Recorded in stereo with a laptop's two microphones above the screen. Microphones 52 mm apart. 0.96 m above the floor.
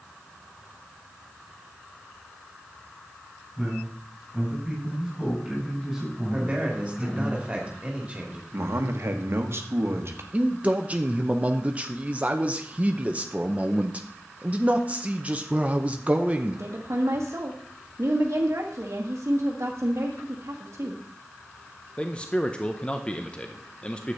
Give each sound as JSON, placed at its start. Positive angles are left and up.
{"t": 3.6, "sound": "a man speaking", "side_deg": -5, "distance_m": 6.5}
{"t": 6.3, "sound": "a man speaking", "side_deg": -25, "distance_m": 2.5}
{"t": 8.5, "sound": "a man speaking", "side_deg": -55, "distance_m": 1.2}
{"t": 10.3, "sound": "a man speaking", "side_deg": -25, "distance_m": 0.7}
{"t": 16.6, "sound": "a woman speaking", "side_deg": -65, "distance_m": 1.2}
{"t": 22.0, "sound": "a man speaking", "side_deg": 20, "distance_m": 0.8}